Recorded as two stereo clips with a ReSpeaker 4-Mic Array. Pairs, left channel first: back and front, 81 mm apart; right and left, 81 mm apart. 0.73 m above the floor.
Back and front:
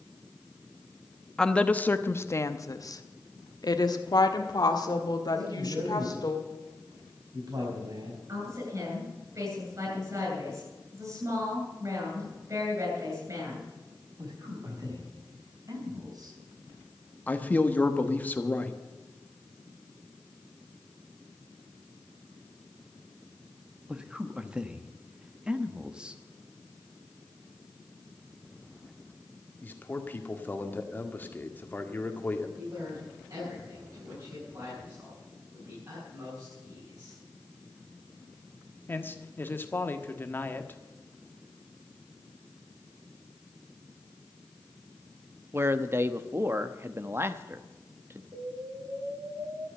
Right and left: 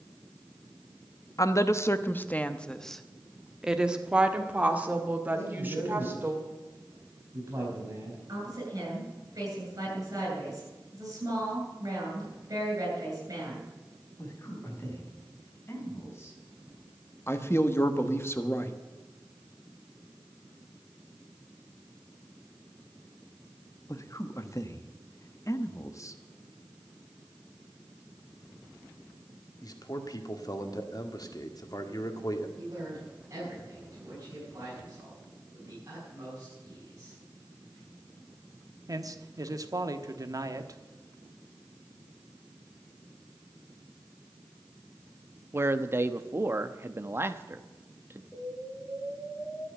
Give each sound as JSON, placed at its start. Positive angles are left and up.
{"t": 1.4, "sound": "a woman speaking", "azimuth_deg": -100, "distance_m": 0.9}
{"t": 5.3, "sound": "a man speaking", "azimuth_deg": 35, "distance_m": 4.0}
{"t": 8.3, "sound": "a woman speaking", "azimuth_deg": 45, "distance_m": 8.5}
{"t": 14.2, "sound": "a man speaking", "azimuth_deg": -35, "distance_m": 4.5}
{"t": 17.3, "sound": "a man speaking", "azimuth_deg": -125, "distance_m": 1.3}
{"t": 23.9, "sound": "a man speaking", "azimuth_deg": -75, "distance_m": 1.1}
{"t": 29.6, "sound": "a man speaking", "azimuth_deg": -115, "distance_m": 1.8}
{"t": 32.6, "sound": "a man speaking", "azimuth_deg": 35, "distance_m": 7.0}
{"t": 38.9, "sound": "a man speaking", "azimuth_deg": 120, "distance_m": 1.2}
{"t": 45.5, "sound": "a man speaking", "azimuth_deg": 45, "distance_m": 0.9}
{"t": 48.3, "sound": "an explosion", "azimuth_deg": -5, "distance_m": 6.0}